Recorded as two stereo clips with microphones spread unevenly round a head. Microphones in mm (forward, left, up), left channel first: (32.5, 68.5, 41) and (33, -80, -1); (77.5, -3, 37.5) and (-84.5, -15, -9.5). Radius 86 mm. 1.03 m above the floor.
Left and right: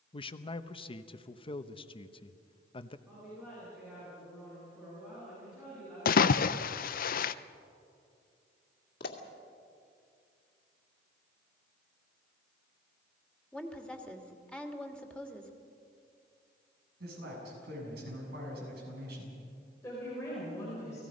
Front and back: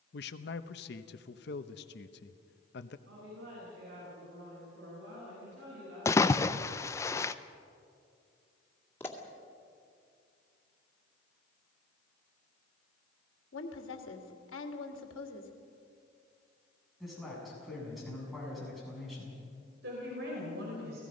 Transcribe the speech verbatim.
We shall now proceed to fulfill this duty, and th- I'll be glad to hang out with Roman for a while. I can tell you that much. One possesses, and one supposes. This lacks clearness and requires an explanation. So he ran one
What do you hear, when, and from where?
0.1 s a man speaking: 30° left, 1.0 m
3.1 s a woman speaking: 175° right, 9.5 m
6.0 s a splash: 85° left, 0.6 m
9.0 s a pop: 85° left, 2.5 m
13.5 s a woman speaking: 5° left, 2.5 m
17.0 s a man speaking: 85° right, 7.5 m
19.8 s a woman speaking: 165° left, 5 m